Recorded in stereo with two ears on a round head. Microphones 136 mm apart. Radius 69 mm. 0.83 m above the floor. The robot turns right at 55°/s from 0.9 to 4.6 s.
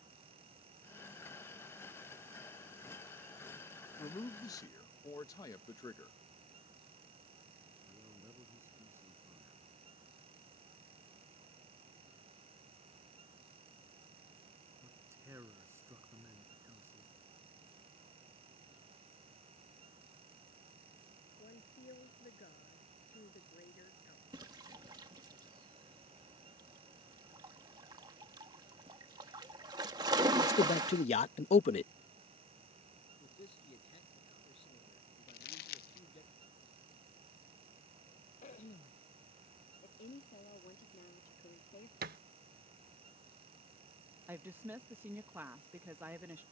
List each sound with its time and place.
4.0 s a man speaking: 25° left (ahead or behind)
7.9 s a man speaking: 15° right (ahead or behind)
14.8 s a man speaking: 15° right (ahead or behind)
21.4 s a woman speaking: 55° left (ahead or behind)
24.3 s a splash: 25° right (ahead or behind)
30.4 s a man speaking: 45° left (ahead or behind)
33.2 s a man speaking: 35° left (ahead or behind)
35.3 s crumpling: 70° left (ahead or behind)
38.4 s throat clearing: 50° left (ahead or behind)
39.8 s a woman speaking: 50° left (ahead or behind)
42.0 s a thud: 60° right (ahead or behind)
44.3 s a woman speaking: 15° right (ahead or behind)